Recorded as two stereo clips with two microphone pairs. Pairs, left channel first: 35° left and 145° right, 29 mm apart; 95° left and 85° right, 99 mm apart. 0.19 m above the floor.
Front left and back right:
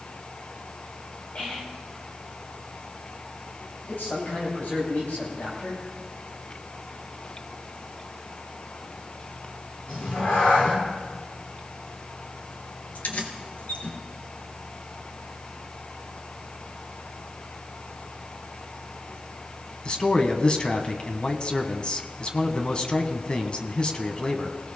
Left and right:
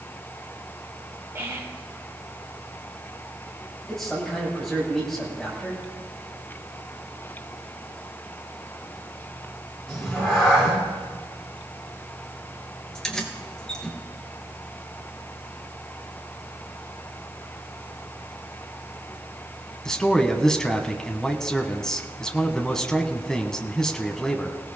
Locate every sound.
1.4 s whispering: 20° right, 6 m
3.9 s a man speaking: 10° left, 8 m
9.9 s a cat meowing: 10° left, 9 m
12.9 s keys jangling: 15° left, 2 m
19.9 s a man speaking: 15° left, 1.2 m